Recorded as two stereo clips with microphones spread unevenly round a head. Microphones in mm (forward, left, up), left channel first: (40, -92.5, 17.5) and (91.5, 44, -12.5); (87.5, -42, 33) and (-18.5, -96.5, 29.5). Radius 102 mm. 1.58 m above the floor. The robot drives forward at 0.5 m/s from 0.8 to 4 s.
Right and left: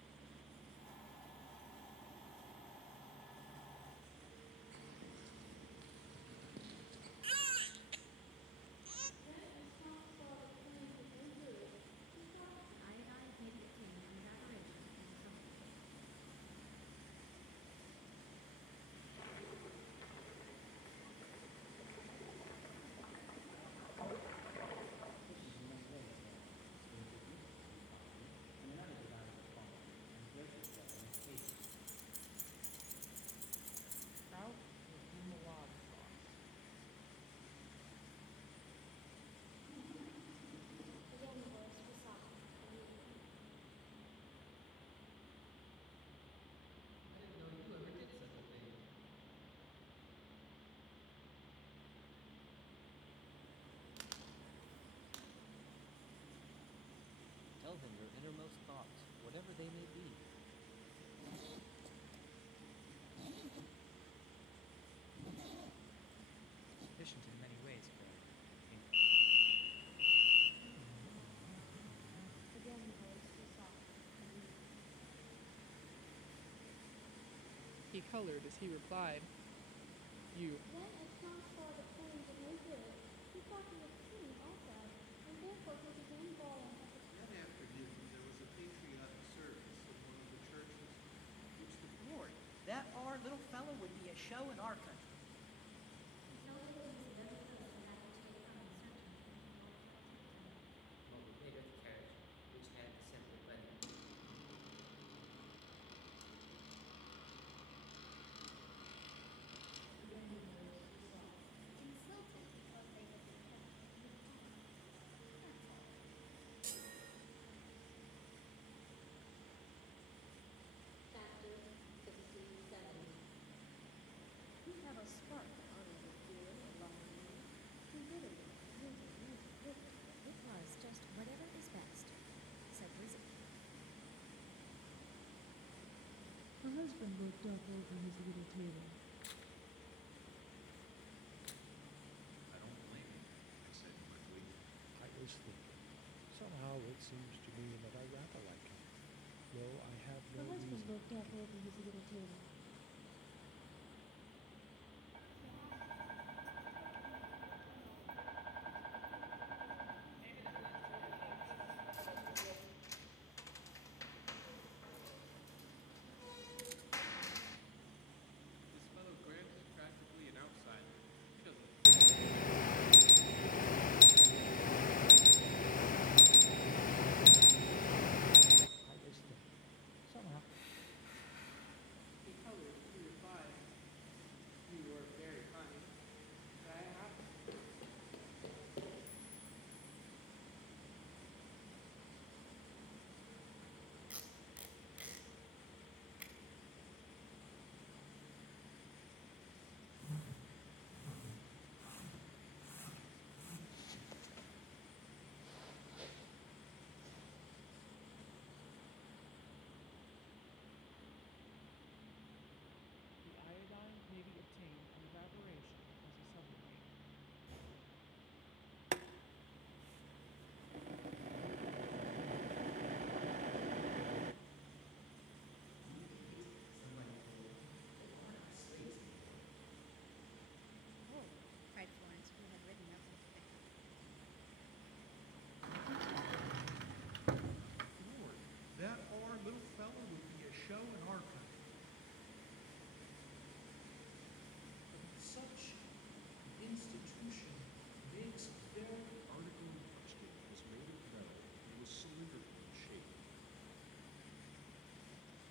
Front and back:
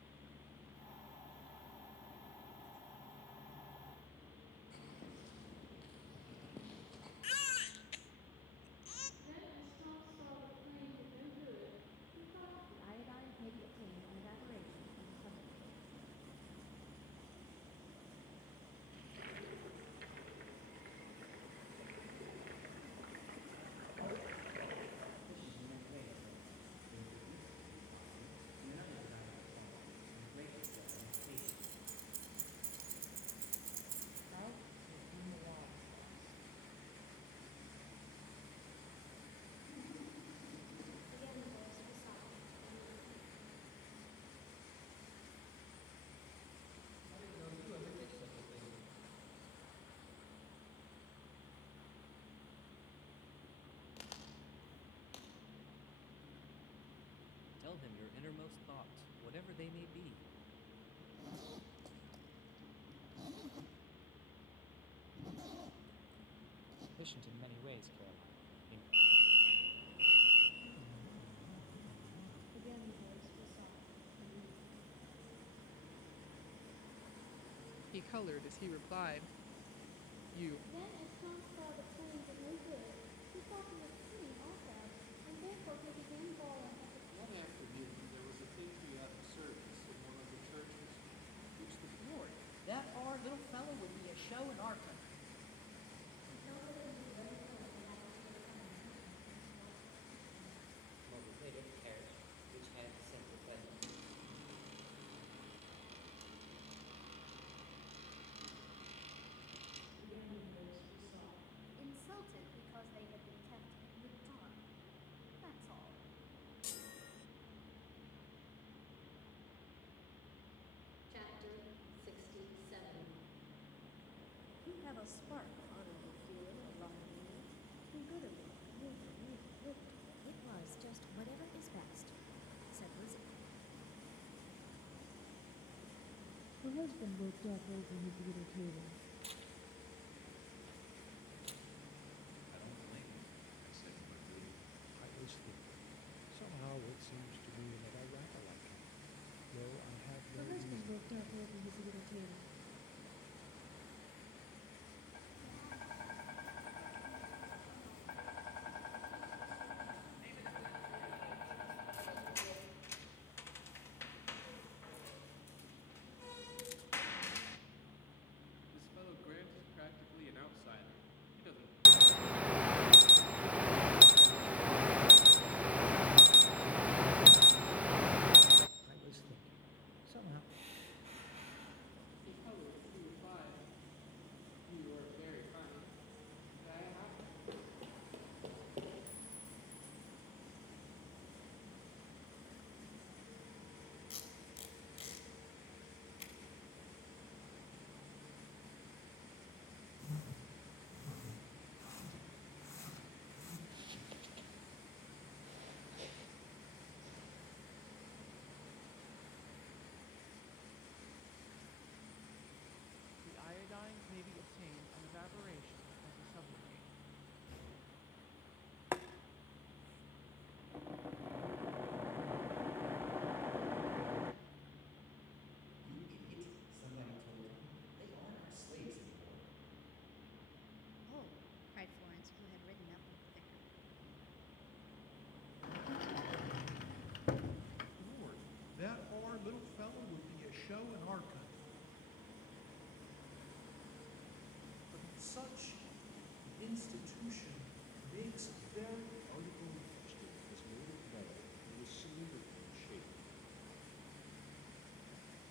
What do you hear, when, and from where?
4.7 s footsteps: 80° left, 5.5 m; by 7.1 s 125° left, 3 m
7.2 s a baby crying: 15° left, 0.8 m
9.2 s a woman speaking: 170° right, 4.5 m
12.7 s a woman speaking: 105° left, 2 m
18.9 s a toilet flushing: 175° left, 2.0 m
25.3 s a man speaking: 175° right, 3.5 m
30.6 s keys jangling: 165° left, 1.2 m
34.3 s a woman speaking: 155° left, 2 m
39.7 s a splash: 30° right, 0.8 m
41.1 s a woman speaking: 10° left, 7.5 m
47.1 s a man speaking: 110° left, 8 m
54.0 s a crack: 90° left, 2 m
57.6 s a man speaking: 10° left, 1.3 m
61.0 s a zipper: 135° left, 1.0 m
67.0 s a man speaking: 105° right, 0.9 m
68.9 s a fire alarm: 110° right, 0.5 m
70.6 s a piano: straight ahead, 1.2 m
72.5 s a woman speaking: 160° left, 3 m
77.9 s a woman speaking: 20° left, 0.5 m
80.7 s a woman speaking: 140° left, 2.0 m
87.1 s a man speaking: 105° right, 4 m
92.0 s a man speaking: 25° right, 3.5 m
96.3 s a woman speaking: 85° left, 9 m
101.0 s a man speaking: 120° right, 6 m
103.8 s a dropped coin: 140° right, 2 m
110.0 s a woman speaking: 175° right, 9.5 m
111.8 s a woman speaking: 80° right, 3.5 m
116.6 s a chime: 30° left, 0.7 m
121.1 s a woman speaking: 175° left, 6.5 m
124.5 s a woman speaking: 45° right, 4 m
130.2 s a woman speaking: 50° left, 1.5 m
136.6 s a woman speaking: 95° left, 0.8 m
139.2 s tearing paper: 115° right, 2 m
142.5 s a man speaking: 65° left, 3.5 m
144.9 s a man speaking: 35° left, 0.6 m
150.4 s a woman speaking: 175° left, 1.6 m
155.1 s tapping: 25° left, 3.5 m
161.9 s a squeak: 45° right, 2 m
166.6 s a camera shutter: 45° left, 1.4 m
168.7 s a man speaking: 60° left, 3 m
171.8 s an alarm: 70° right, 0.6 m
178.8 s a man speaking: 175° left, 1.2 m
180.5 s breathing: 120° right, 5 m
182.2 s a woman speaking: 15° right, 4.5 m
187.2 s running footsteps: 125° right, 3 m; by 188.9 s 135° right, 4.5 m
189.1 s a clink: 100° right, 7.5 m
194.1 s tape being pulled: 15° right, 4 m
200.0 s a whoosh: 40° right, 4.5 m
203.7 s footsteps: 125° right, 1.9 m; by 207.5 s 150° left, 3.5 m
213.2 s a woman speaking: 70° right, 1.3 m
217.5 s knocking: 20° left, 7 m
218.9 s boiling: 125° left, 0.5 m
225.8 s a man speaking: 140° right, 10 m
231.1 s a woman speaking: 40° left, 1.5 m
235.6 s a sliding door: 70° left, 0.6 m
238.0 s a man speaking: 60° left, 2 m
244.9 s a man speaking: 85° right, 6 m
249.1 s a man speaking: 85° left, 2.5 m